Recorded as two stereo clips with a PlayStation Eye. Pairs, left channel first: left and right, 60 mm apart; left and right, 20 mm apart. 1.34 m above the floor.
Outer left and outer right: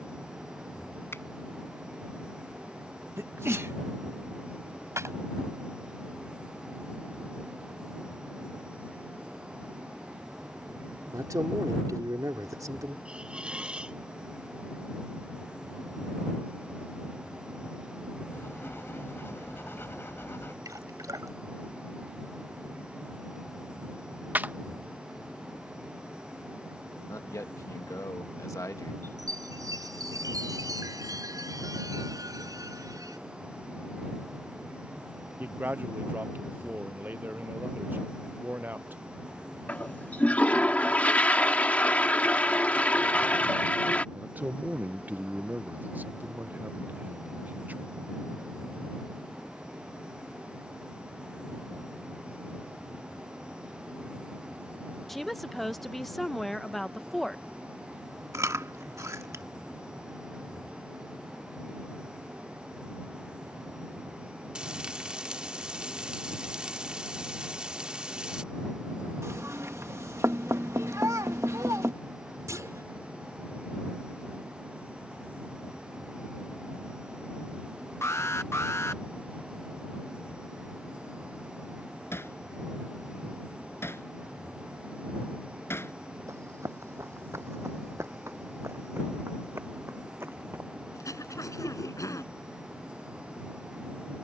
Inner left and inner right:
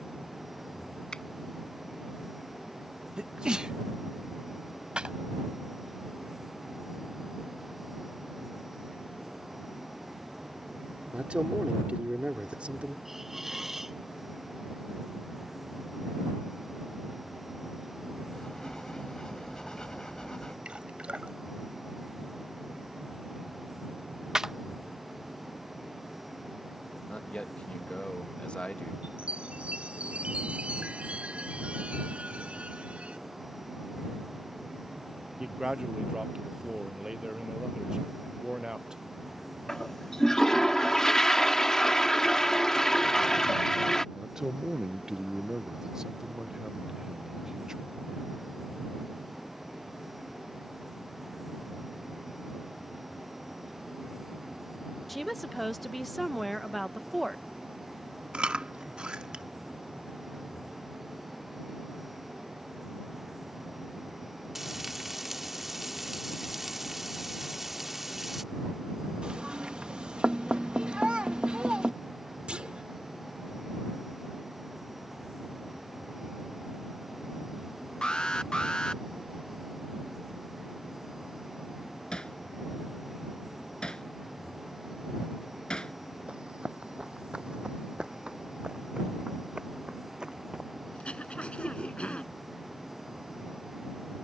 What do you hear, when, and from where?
1.1 s a finger snap: 45° left (ahead or behind)
3.2 s a sneeze: 45° right (ahead or behind)
5.0 s a clap: 50° right (ahead or behind)
11.1 s a man speaking: 75° right (ahead or behind)
13.1 s a hiss: 20° right (ahead or behind)
18.3 s writing: 40° left (ahead or behind)
20.6 s dripping: 75° right (ahead or behind)
24.4 s a clap: 30° right (ahead or behind)
27.1 s a man speaking: 65° left (ahead or behind)
29.0 s a chime: 90° right
35.4 s a man speaking: 35° right (ahead or behind)
39.7 s a toilet flushing: 25° left (ahead or behind)
44.1 s a man speaking: 30° right (ahead or behind)
55.1 s a woman speaking: centre (ahead or behind)
58.3 s chewing: 55° right (ahead or behind)
64.5 s frying: 15° right (ahead or behind)
69.2 s knocking: 55° right (ahead or behind)
70.9 s a child speaking: 65° right (ahead or behind)
72.5 s a clunk: 60° right (ahead or behind)
78.0 s an alarm: 50° left (ahead or behind)
82.1 s hammering: 45° left (ahead or behind)
86.3 s running footsteps: 55° right (ahead or behind); by 90.7 s 45° right (ahead or behind)
90.9 s throat clearing: 65° left (ahead or behind)